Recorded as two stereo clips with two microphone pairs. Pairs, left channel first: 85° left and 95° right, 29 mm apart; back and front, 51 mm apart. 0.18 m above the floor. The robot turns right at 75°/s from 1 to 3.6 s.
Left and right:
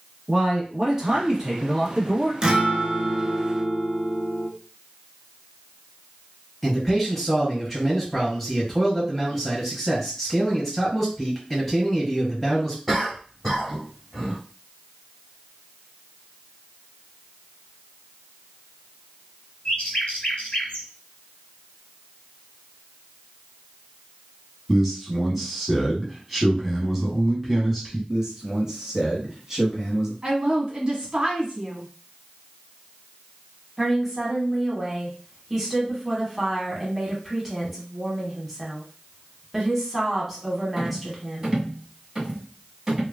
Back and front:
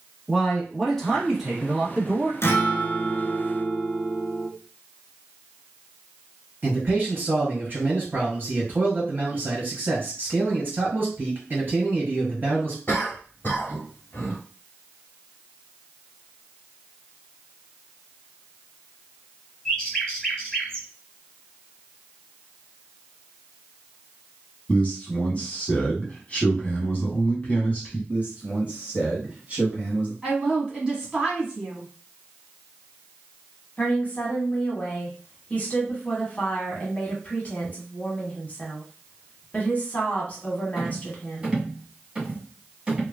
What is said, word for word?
Why, what a time you've taken to lock the door. In the patient solving of tremendous problems, he had toiled up the mountainside of success, scaling its topmost peak and obtaining a view of the boundless... Liszt once said Chopin was the only pianist he... Liszt once said Chopin was... I loathe and despise you! Turning suddenly away, he stood before the fire and made a pretense of warming himself, but his sobs overmastered him.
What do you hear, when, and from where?
0.3 s a man speaking: 105° right, 1.2 m; by 2.3 s 5° right, 1.2 m
2.4 s a guitar: 160° right, 0.6 m; by 4.5 s 70° right, 0.6 m
6.6 s a man speaking: straight ahead, 1.7 m
12.9 s a cough: straight behind, 1.5 m
19.6 s a bird: 110° left, 1.3 m
24.7 s a man speaking: straight behind, 1.2 m
28.1 s a man speaking: 35° right, 1.2 m
30.2 s a woman speaking: 55° right, 1.5 m
33.8 s a woman speaking: straight behind, 1.1 m
40.8 s a rattle: 40° right, 1.7 m